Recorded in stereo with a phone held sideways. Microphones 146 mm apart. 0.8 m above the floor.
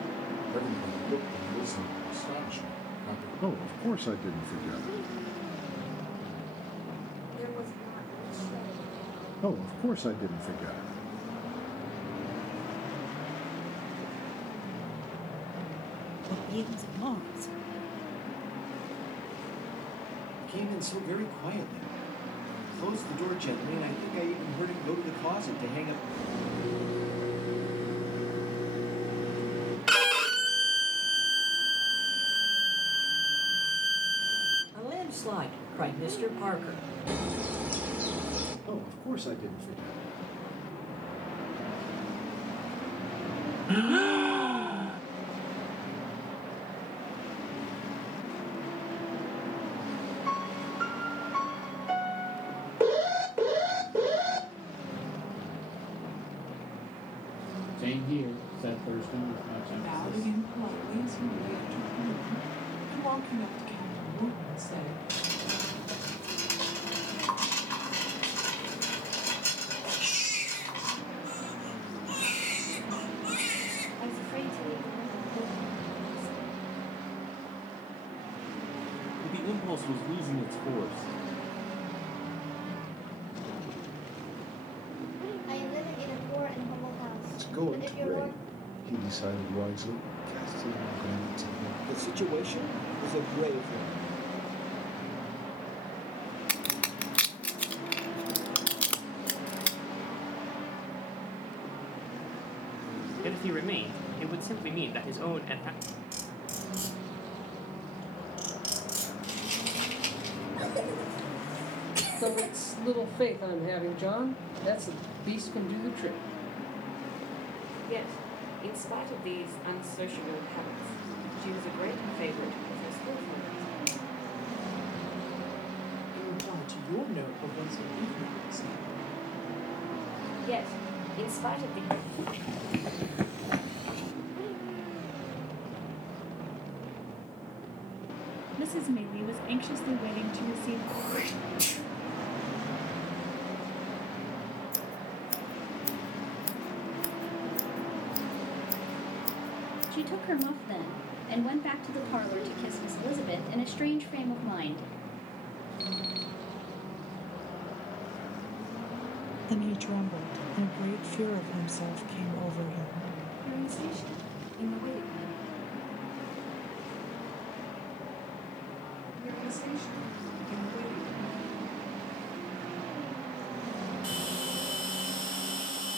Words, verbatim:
Everybody looked and listened with astonishment. Oh, of course I didn't forget it. There was not a shade. Oh, of course I didn't forget it. The Mutants of Mars. Came in so very quietly. Closed the door gently, and I think I even heard him go to the closet to hang up. A landslide, cried Mister Parker. Oh, of course I didn't forget. Same here, said Thurston with much emphasis. Bowing politely as he waved to him, and walking up to Captain Morgan said, I was afraid to leave the The impulse was losing its force. I am living in a poor and humble house. It's going great, he decided wisely, casting a glance at him. The situation is a grave one. And if he remained, it would simply mean that his own and ha- So it's little faith I'm having, John. That's the beast can do the trick. Yet, in spite of these unsociable habits, she was a great favorite with her schoolfellows. In reply to your note of once a week, yet, in spite of the... Missus Maylie was anxiously waiting to receive... She took her muff then, and went back to the parlor to kiss Miss Elizabeth in a strange frame of mind. Then he trembled, and a great fear of himself came over him. Realization in the waiting room. Realization in the waiting room.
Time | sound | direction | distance
0.5 | a man speaking | 10° right (ahead or behind) | 2.5 m
3.4 | a man speaking | 10° left (ahead or behind) | 0.5 m
7.4 | a woman speaking | 25° left (ahead or behind) | 2.5 m
9.4 | a man speaking | 15° left (ahead or behind) | 0.6 m
16.3 | a man speaking | 40° left (ahead or behind) | 0.6 m
20.4 | a man speaking | 65° left (ahead or behind) | 1.9 m
26.1 | a microwave | 40° left (ahead or behind) | 1.9 m
29.9 | a violin | centre (ahead or behind) | 0.7 m
34.7 | a man speaking | 15° right (ahead or behind) | 1.8 m
37.1 | a bird | 10° right (ahead or behind) | 0.6 m
38.7 | a man speaking | 60° left (ahead or behind) | 2 m
43.7 | a gasp | 10° right (ahead or behind) | 0.6 m
50.3 | a piano | 5° right (ahead or behind) | 0.8 m
52.8 | an alarm | 15° right (ahead or behind) | 2 m
57.8 | a man speaking | 65° left (ahead or behind) | 1.8 m
59.7 | a woman speaking | 60° left (ahead or behind) | 2.5 m
65.1 | dripping | 15° left (ahead or behind) | 1.5 m
70.0 | a baby crying | 50° left (ahead or behind) | 2.5 m
74.0 | a woman speaking | 65° left (ahead or behind) | 2.5 m
79.2 | a man speaking | 15° left (ahead or behind) | 0.8 m
85.5 | a woman speaking | 45° left (ahead or behind) | 4 m
87.3 | a man speaking | 25° right (ahead or behind) | 1.2 m
91.9 | a man speaking | 50° right (ahead or behind) | 0.6 m
96.5 | a crack | 10° left (ahead or behind) | 0.7 m
103.2 | a man speaking | 15° left (ahead or behind) | 0.8 m
105.8 | cutlery clinking | 40° left (ahead or behind) | 4 m
109.2 | crumpling | 55° left (ahead or behind) | 2 m
110.6 | a cough | 20° right (ahead or behind) | 1.7 m
112.2 | a woman speaking | 30° left (ahead or behind) | 1.8 m
117.9 | a woman speaking | 65° left (ahead or behind) | 2 m
123.9 | a finger snap | 10° left (ahead or behind) | 1.6 m
126.1 | a woman speaking | 60° left (ahead or behind) | 1.7 m
130.4 | a woman speaking | 45° left (ahead or behind) | 3.5 m
131.9 | running footsteps | 15° left (ahead or behind) | 1.6 m
138.6 | a woman speaking | 55° right (ahead or behind) | 0.7 m
140.9 | throat clearing | 40° left (ahead or behind) | 3.5 m
144.7 | scissors | 20° left (ahead or behind) | 0.8 m
149.9 | a woman speaking | 70° left (ahead or behind) | 1.6 m
155.8 | an alarm clock | 80° left | 1.0 m
159.5 | a woman speaking | 45° left (ahead or behind) | 0.6 m
163.4 | a woman speaking | 45° left (ahead or behind) | 1.8 m
169.2 | a woman speaking | 60° left (ahead or behind) | 3.5 m
174.0 | a bell | 70° left (ahead or behind) | 2.0 m